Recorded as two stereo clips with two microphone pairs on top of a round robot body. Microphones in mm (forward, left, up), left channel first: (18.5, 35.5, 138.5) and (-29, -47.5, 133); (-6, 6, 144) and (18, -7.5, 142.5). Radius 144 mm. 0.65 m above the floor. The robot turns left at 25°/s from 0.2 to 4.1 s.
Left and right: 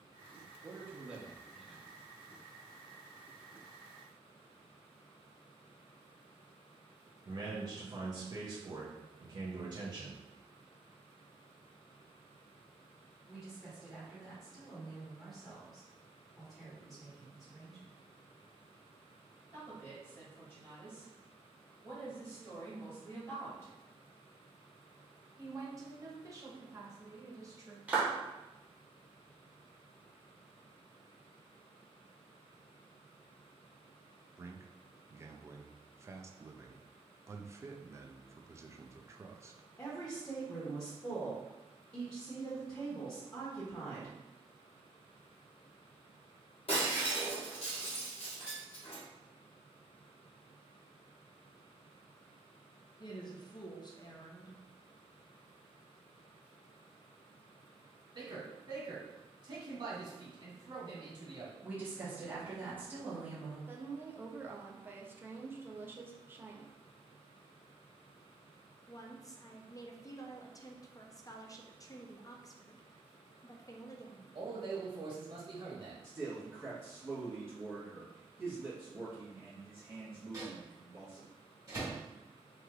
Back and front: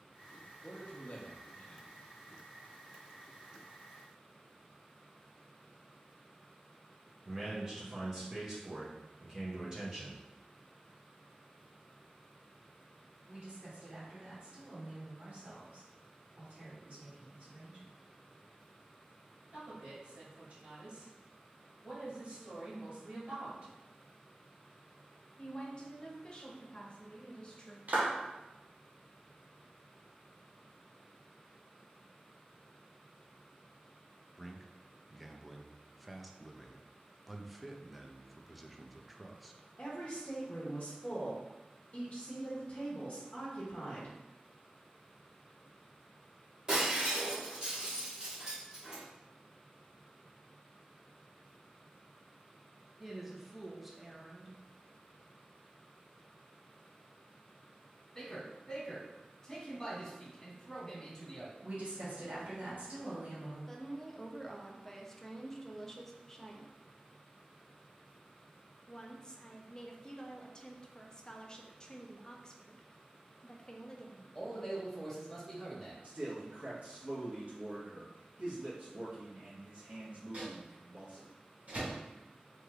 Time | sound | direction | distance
0.6 | a man speaking | 175° left | 1.0 m
7.2 | a man speaking | 90° right | 0.9 m
13.2 | a woman speaking | 35° right | 1.5 m
19.5 | a woman speaking | straight ahead | 1.9 m
25.4 | a woman speaking | 160° right | 1.1 m
27.9 | a clap | 45° right | 1.0 m
34.4 | a man speaking | 110° right | 0.5 m
39.8 | a woman speaking | 120° left | 0.9 m
46.7 | breaking glass | 35° left | 1.1 m
53.0 | a woman speaking | 50° left | 0.7 m
58.1 | a man speaking | 135° right | 1.9 m
61.6 | a woman speaking | 50° right | 1.2 m
63.7 | a woman speaking | 135° right | 0.7 m
68.9 | a woman speaking | 100° left | 0.6 m
74.3 | a man speaking | 125° right | 1.6 m
76.0 | a man speaking | 60° right | 1.4 m
80.3 | a microwave | 65° right | 1.8 m